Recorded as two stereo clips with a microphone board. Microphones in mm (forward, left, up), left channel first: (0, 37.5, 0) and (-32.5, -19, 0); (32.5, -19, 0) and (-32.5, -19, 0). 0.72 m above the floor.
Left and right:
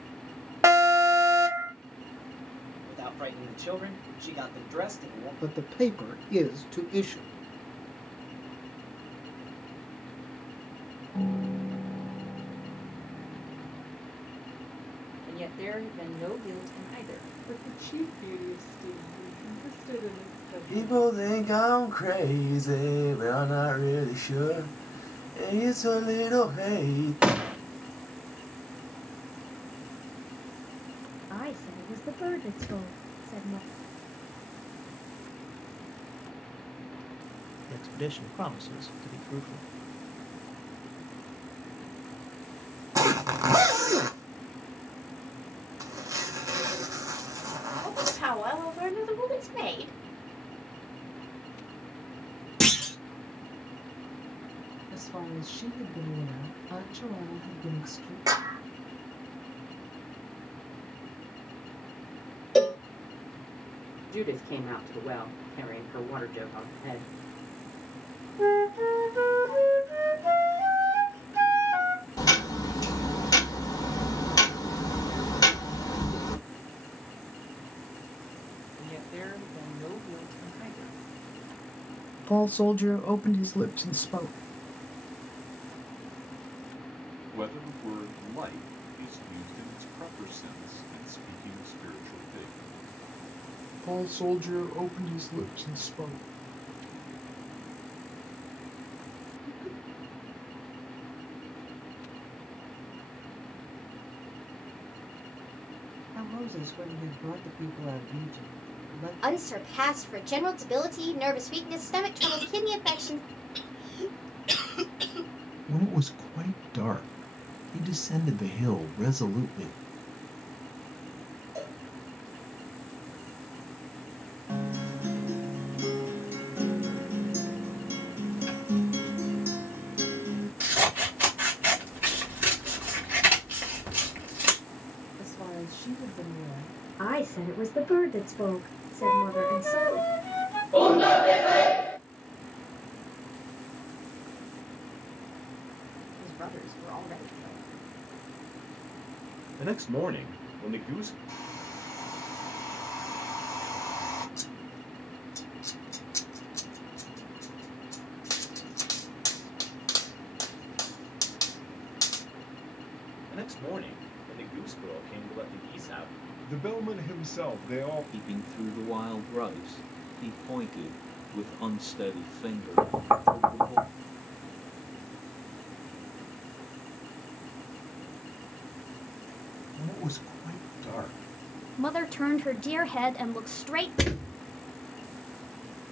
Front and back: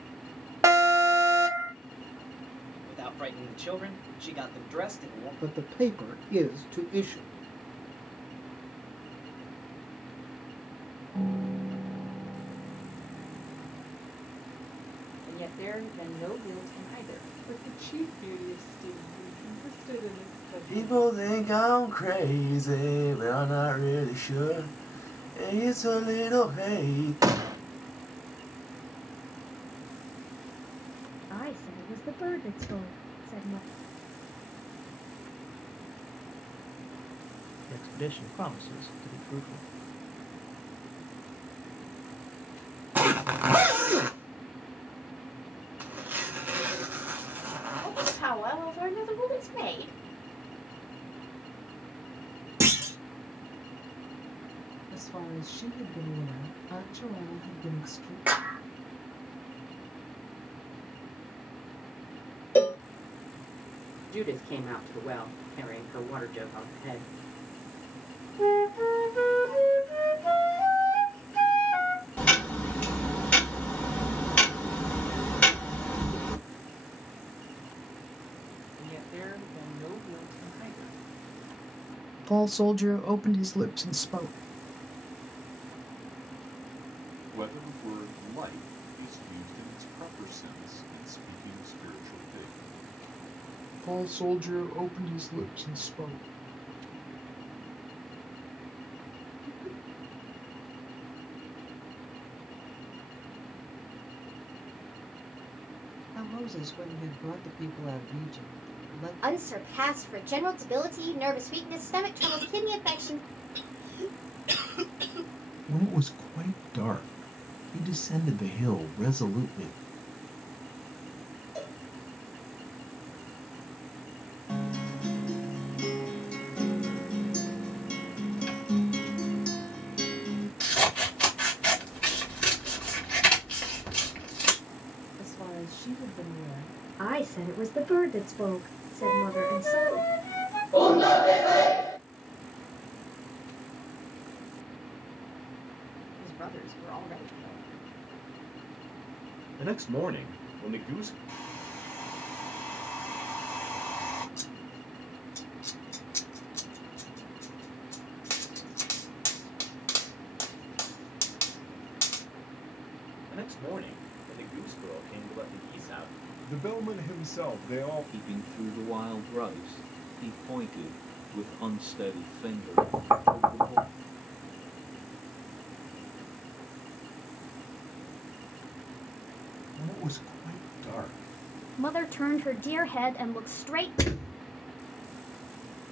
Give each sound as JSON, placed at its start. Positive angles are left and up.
{"t": 0.6, "sound": "an alarm", "azimuth_deg": -155, "distance_m": 0.6}
{"t": 2.9, "sound": "a man speaking", "azimuth_deg": -105, "distance_m": 1.2}
{"t": 5.4, "sound": "a man speaking", "azimuth_deg": 135, "distance_m": 0.6}
{"t": 11.1, "sound": "a piano", "azimuth_deg": 95, "distance_m": 1.2}
{"t": 15.3, "sound": "a woman speaking", "azimuth_deg": -30, "distance_m": 1.5}
{"t": 17.5, "sound": "a woman speaking", "azimuth_deg": 30, "distance_m": 1.3}
{"t": 20.7, "sound": "singing", "azimuth_deg": 35, "distance_m": 1.0}
{"t": 27.2, "sound": "a gunshot", "azimuth_deg": 165, "distance_m": 0.6}
{"t": 31.3, "sound": "a woman speaking", "azimuth_deg": -20, "distance_m": 0.5}
{"t": 32.6, "sound": "a thud", "azimuth_deg": -160, "distance_m": 0.8}
{"t": 37.7, "sound": "a man speaking", "azimuth_deg": -25, "distance_m": 0.5}
{"t": 43.0, "sound": "a zipper", "azimuth_deg": -120, "distance_m": 0.6}
{"t": 47.8, "sound": "a woman speaking", "azimuth_deg": -30, "distance_m": 1.7}
{"t": 52.6, "sound": "a clunk", "azimuth_deg": 145, "distance_m": 0.5}
{"t": 54.9, "sound": "a woman speaking", "azimuth_deg": -25, "distance_m": 1.9}
{"t": 58.3, "sound": "a clap", "azimuth_deg": -115, "distance_m": 0.7}
{"t": 62.5, "sound": "a cowbell", "azimuth_deg": -25, "distance_m": 0.9}
{"t": 64.1, "sound": "a woman speaking", "azimuth_deg": 40, "distance_m": 1.3}
{"t": 68.4, "sound": "a flute", "azimuth_deg": -75, "distance_m": 1.2}
{"t": 72.2, "sound": "ticking", "azimuth_deg": 70, "distance_m": 0.9}
{"t": 78.8, "sound": "a woman speaking", "azimuth_deg": 135, "distance_m": 1.1}
{"t": 82.3, "sound": "a man speaking", "azimuth_deg": 90, "distance_m": 0.5}
{"t": 87.3, "sound": "a man speaking", "azimuth_deg": -165, "distance_m": 0.9}
{"t": 93.8, "sound": "a man speaking", "azimuth_deg": -140, "distance_m": 1.1}
{"t": 99.5, "sound": "laughter", "azimuth_deg": 155, "distance_m": 1.1}
{"t": 106.2, "sound": "a woman speaking", "azimuth_deg": -85, "distance_m": 0.7}
{"t": 109.2, "sound": "a woman speaking", "azimuth_deg": 160, "distance_m": 1.2}
{"t": 112.2, "sound": "a cough", "azimuth_deg": 145, "distance_m": 1.1}
{"t": 115.7, "sound": "a man speaking", "azimuth_deg": -45, "distance_m": 0.7}
{"t": 121.5, "sound": "a cowbell", "azimuth_deg": -90, "distance_m": 1.5}
{"t": 124.5, "sound": "a guitar", "azimuth_deg": -70, "distance_m": 0.7}
{"t": 130.6, "sound": "scissors", "azimuth_deg": -70, "distance_m": 1.5}
{"t": 135.2, "sound": "a woman speaking", "azimuth_deg": 25, "distance_m": 1.5}
{"t": 137.0, "sound": "a woman speaking", "azimuth_deg": 80, "distance_m": 1.1}
{"t": 139.0, "sound": "a flute", "azimuth_deg": 5, "distance_m": 1.3}
{"t": 140.7, "sound": "a shout", "azimuth_deg": -5, "distance_m": 1.0}
{"t": 146.2, "sound": "a woman speaking", "azimuth_deg": -55, "distance_m": 1.2}
{"t": 149.6, "sound": "a man speaking", "azimuth_deg": -150, "distance_m": 0.9}
{"t": 151.3, "sound": "a hair dryer", "azimuth_deg": 55, "distance_m": 1.3}
{"t": 154.4, "sound": "scissors", "azimuth_deg": 35, "distance_m": 0.7}
{"t": 158.3, "sound": "a pop", "azimuth_deg": 50, "distance_m": 1.1}
{"t": 163.3, "sound": "a man speaking", "azimuth_deg": 140, "distance_m": 1.2}
{"t": 166.4, "sound": "a man speaking", "azimuth_deg": -10, "distance_m": 1.0}
{"t": 168.1, "sound": "a man speaking", "azimuth_deg": 145, "distance_m": 0.7}
{"t": 172.8, "sound": "knocking", "azimuth_deg": -160, "distance_m": 0.6}
{"t": 179.8, "sound": "a man speaking", "azimuth_deg": 40, "distance_m": 1.4}
{"t": 181.8, "sound": "a woman speaking", "azimuth_deg": 0, "distance_m": 0.5}
{"t": 184.0, "sound": "a thud", "azimuth_deg": -25, "distance_m": 1.3}